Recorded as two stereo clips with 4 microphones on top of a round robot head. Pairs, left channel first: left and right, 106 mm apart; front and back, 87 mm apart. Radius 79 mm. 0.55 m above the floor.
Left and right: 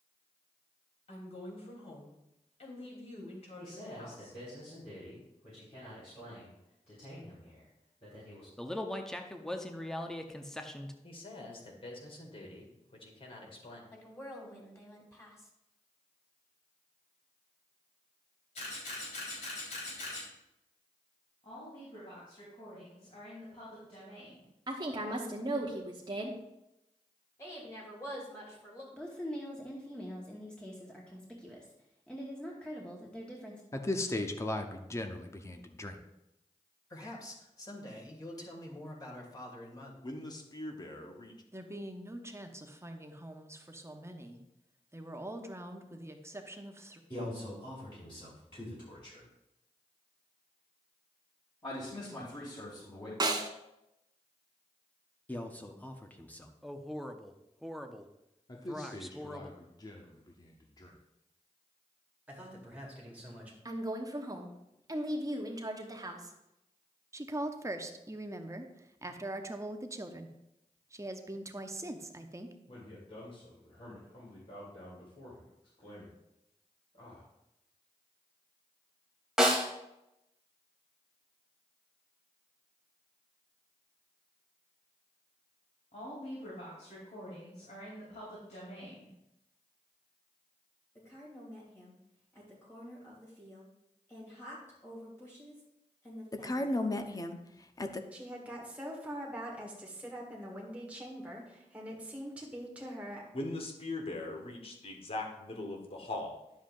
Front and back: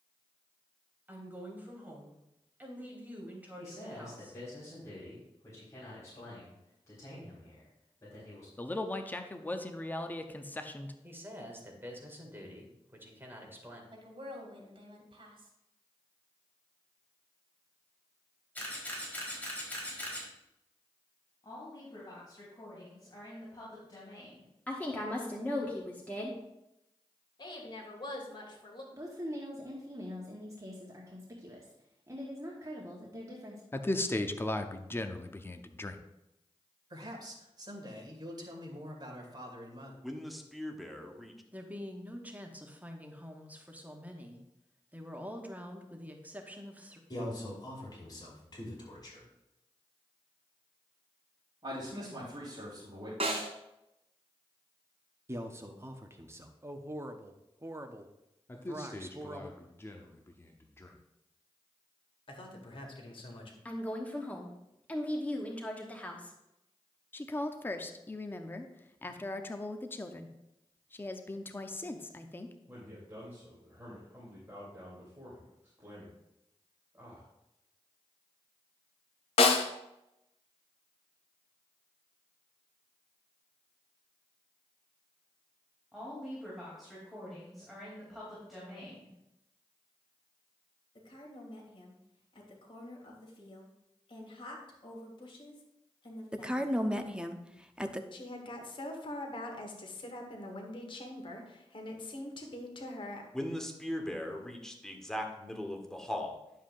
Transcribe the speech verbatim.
I'm going from home and leave you in He charge of the says that house. business and duty, which he cannot explain, detain him here, but that he will. The little white jacket was in reality a concession. T- He says that business and duty, which he cannot explain. Like a whirlwind, they went past. All LibriVox recordings are in the public domain. I think I must have known he was dead. Abe never was much for look. Both the males and females in these cases are conspicuous, and it is not credible that their difference. At this stage, Calliope generally began to drink. Perhaps someday you'll tell me more about our father and mother. When the spear bearer reached. There being no chance of finding homes for so many, they were all drowned with the exception of three. He also offered himself to the torture. I dismissed my three serfs with a witness. He also offered himself. Oh, horrible, horrible. At this Thrice stage, horrible. Calliope generally began to drink. I thought that perhaps getting so much. I'm going from home and leave you in charge of the house. She called first, you remember, after our trouble with the children. She has been twice since, I think. When he had done so, the hermit humbly bowed down before him, exclaiming, "Ah." All LibriVox recordings are in the public domain. The cardinal met him at the corner of the field and hopped over bushes and the... The cardinal met him at the... She had got so far about as to sit up in the windy chamber, and it seemed to be to her... When the spear bearer reached the exact middle of the hall,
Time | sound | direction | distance
1.1 | a woman speaking | 110° left | 3.5 m
3.6 | a man speaking | 50° left | 4 m
8.6 | a man speaking | 15° left | 0.7 m
11.0 | a man speaking | 115° left | 2.5 m
13.9 | a woman speaking | 155° left | 2.5 m
18.6 | a camera shutter | 70° left | 4 m
21.4 | a woman speaking | 40° left | 4 m
24.7 | a woman speaking | 65° right | 1.1 m
27.4 | a woman speaking | 25° left | 3 m
28.9 | a woman speaking | 165° left | 1.5 m
33.7 | a man speaking | 45° left | 0.8 m
36.9 | a man speaking | 140° left | 2.5 m
40.0 | a man speaking | 90° left | 1.3 m
41.5 | a woman speaking | 125° right | 1.0 m
47.1 | a man speaking | 40° left | 5 m
51.6 | a man speaking | 140° left | 3.5 m
53.2 | a snare drum | 140° right | 1.0 m
55.3 | a man speaking | 150° left | 0.8 m
56.6 | a man speaking | 175° right | 0.7 m
58.5 | a man speaking | 50° left | 0.9 m
62.3 | a man speaking | 10° right | 2.0 m
63.6 | a woman speaking | 65° right | 1.2 m
67.1 | a woman speaking | 50° right | 0.7 m
72.7 | a man speaking | 115° left | 3 m
79.4 | a snare drum | 5° right | 0.9 m
85.9 | a woman speaking | 90° left | 3.5 m
91.0 | a woman speaking | 20° left | 2.5 m
96.3 | a woman speaking | 105° left | 0.8 m
98.1 | a woman speaking | 10° right | 1.7 m
103.3 | a man speaking | 80° left | 1.5 m